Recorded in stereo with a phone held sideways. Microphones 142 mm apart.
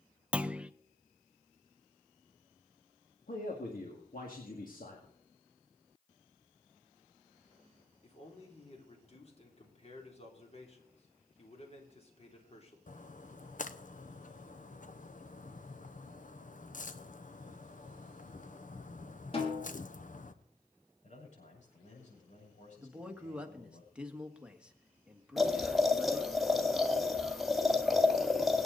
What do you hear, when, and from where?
0.3 s a clunk: 10° right (ahead or behind), 0.5 m
3.3 s a man speaking: 70° left (ahead or behind), 2.5 m
8.0 s a man speaking: 45° left (ahead or behind), 3 m
12.9 s a splash: 60° left (ahead or behind), 0.8 m
19.3 s a snare drum: 40° left (ahead or behind), 3 m
21.0 s a man speaking: 55° left (ahead or behind), 8.5 m
22.8 s a man speaking: 5° right (ahead or behind), 1.7 m
25.4 s boiling: centre (ahead or behind), 1.8 m